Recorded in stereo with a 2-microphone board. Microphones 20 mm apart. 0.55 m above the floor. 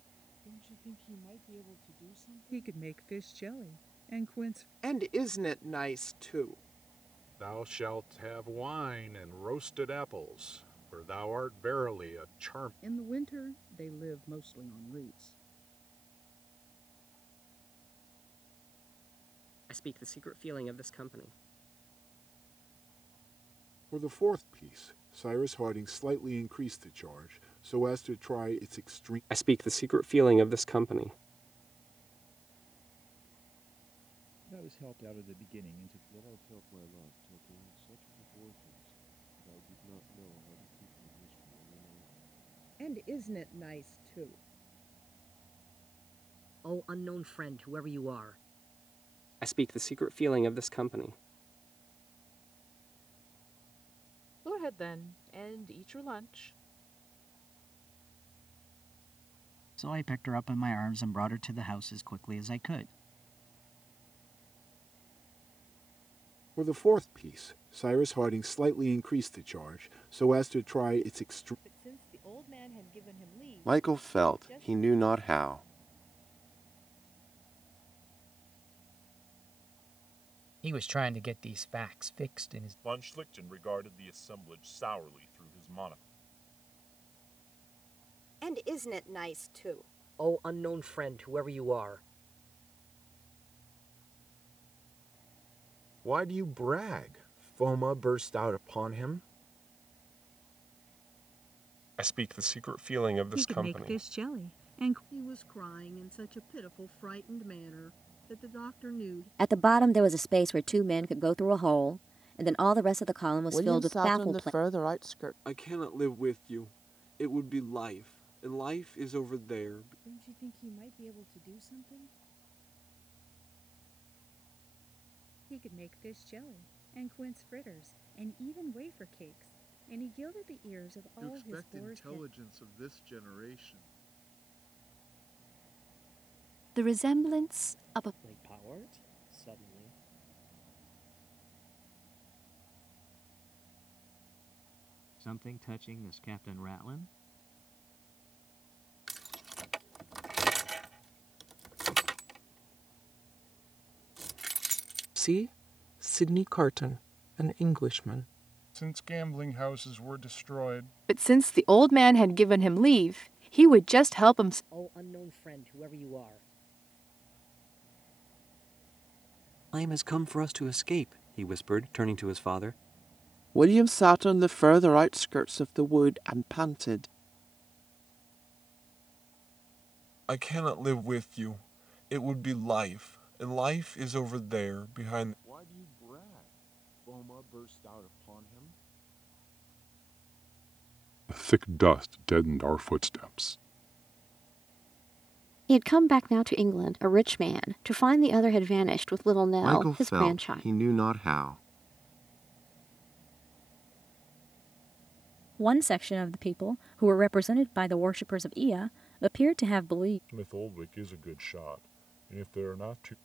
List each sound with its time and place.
0.5 s a woman speaking: 25° left (ahead or behind)
2.5 s a woman speaking: 15° right (ahead or behind)
4.8 s a woman speaking: 35° left (ahead or behind)
7.4 s a man speaking: 50° right (ahead or behind)
12.8 s a woman speaking: 40° left (ahead or behind)
19.7 s a man speaking: 60° left (ahead or behind)
23.9 s a man speaking: 20° right (ahead or behind)
29.3 s a man speaking: 5° right (ahead or behind)
34.5 s a man speaking: 35° right (ahead or behind)
36.1 s a man speaking: 30° left (ahead or behind)
42.8 s a woman speaking: 25° left (ahead or behind)
46.6 s a man speaking: 50° right (ahead or behind)
49.4 s a man speaking: 30° left (ahead or behind)
54.5 s a woman speaking: 40° left (ahead or behind)
59.8 s a man speaking: 60° left (ahead or behind)
66.6 s a man speaking: centre (ahead or behind)
71.7 s a woman speaking: 85° left
73.7 s a man speaking: 15° left (ahead or behind)
80.6 s a man speaking: 55° right (ahead or behind)
82.8 s a man speaking: 10° right (ahead or behind)
88.4 s a woman speaking: 5° left (ahead or behind)
90.2 s a man speaking: 60° right (ahead or behind)
96.0 s a man speaking: 50° right (ahead or behind)
102.0 s a man speaking: 70° right (ahead or behind)
103.3 s a woman speaking: 45° right (ahead or behind)
105.1 s a woman speaking: 75° left (ahead or behind)
109.4 s a woman speaking: 20° left (ahead or behind)
113.5 s a woman speaking: 30° left (ahead or behind)
115.5 s a man speaking: 45° left (ahead or behind)
120.0 s a woman speaking: 10° right (ahead or behind)
125.5 s a woman speaking: 5° left (ahead or behind)
131.2 s a man speaking: 25° right (ahead or behind)
136.8 s a woman speaking: 15° right (ahead or behind)
138.2 s a man speaking: 30° right (ahead or behind)
145.2 s a man speaking: 80° left
149.1 s keys jangling: 10° right (ahead or behind)
155.2 s a woman speaking: 45° right (ahead or behind)
158.8 s a man speaking: 35° left (ahead or behind)
161.1 s a woman speaking: 35° left (ahead or behind)
164.7 s a man speaking: centre (ahead or behind)
169.7 s a man speaking: 30° right (ahead or behind)
173.6 s a woman speaking: 15° right (ahead or behind)
180.3 s a man speaking: 35° right (ahead or behind)
185.4 s a man speaking: 70° left (ahead or behind)
191.3 s a man speaking: 30° right (ahead or behind)
195.7 s a woman speaking: 30° left (ahead or behind)
199.6 s a man speaking: 35° right (ahead or behind)
205.6 s a woman speaking: 20° left (ahead or behind)
210.3 s a man speaking: 30° right (ahead or behind)